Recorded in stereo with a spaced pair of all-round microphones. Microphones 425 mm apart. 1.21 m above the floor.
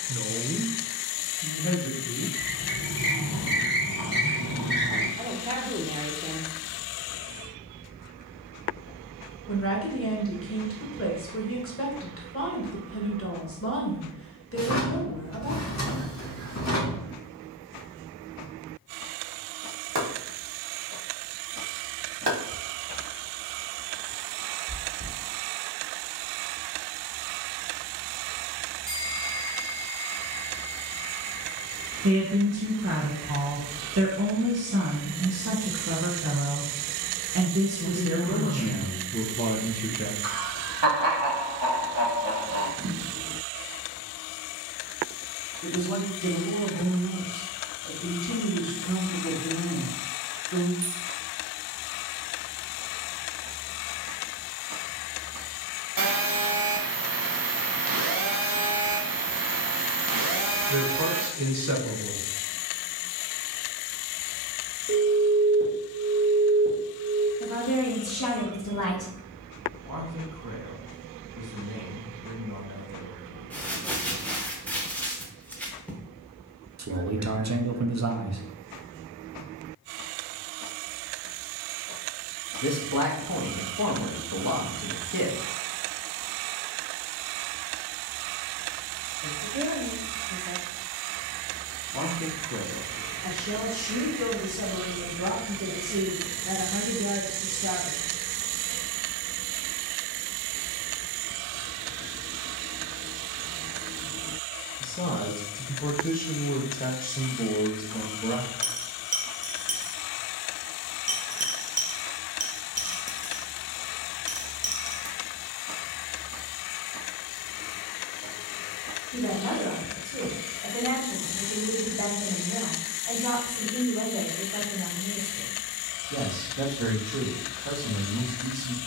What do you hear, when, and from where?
0.1 s a woman speaking: 45° right (ahead or behind), 0.5 m; by 2.4 s 35° left (ahead or behind), 1.6 m
2.4 s a squeak: 55° right (ahead or behind), 2.5 m
5.2 s a woman speaking: 15° right (ahead or behind), 0.7 m
9.5 s a woman speaking: 30° left (ahead or behind), 1.2 m
14.5 s a drawer: 40° left (ahead or behind), 1.0 m
19.9 s chopping: 70° right (ahead or behind), 1.0 m
24.7 s chewing: 70° right (ahead or behind), 2.5 m
28.9 s a bell: 55° right (ahead or behind), 1.6 m
32.0 s a woman speaking: 35° right (ahead or behind), 0.7 m
37.8 s a man speaking: 20° left (ahead or behind), 0.9 m
40.2 s laughter: 80° right, 1.2 m
42.8 s a thud: 45° right (ahead or behind), 0.8 m
45.6 s a man speaking: 45° left (ahead or behind), 1.0 m
50.8 s keys jangling: 40° right (ahead or behind), 0.6 m
56.0 s a phone buzzing: 50° right (ahead or behind), 0.6 m
60.7 s a man speaking: 40° right (ahead or behind), 1.1 m
64.9 s an alarm: 30° right (ahead or behind), 0.8 m
67.4 s a woman speaking: 45° left (ahead or behind), 0.9 m
69.9 s a man speaking: 45° right (ahead or behind), 1.4 m
73.5 s crumpling: 5° left (ahead or behind), 0.8 m
76.8 s a man speaking: 40° right (ahead or behind), 0.6 m
82.6 s a man speaking: 50° left (ahead or behind), 0.9 m
89.2 s a woman speaking: 80° right, 2.5 m
91.9 s a man speaking: 80° left, 1.3 m
93.2 s a woman speaking: 45° right (ahead or behind), 1.0 m
104.8 s a man speaking: 20° left (ahead or behind), 1.1 m
108.6 s a dropped coin: 20° right (ahead or behind), 0.5 m
119.1 s a woman speaking: 70° left (ahead or behind), 2 m
126.1 s a man speaking: 60° right (ahead or behind), 1.6 m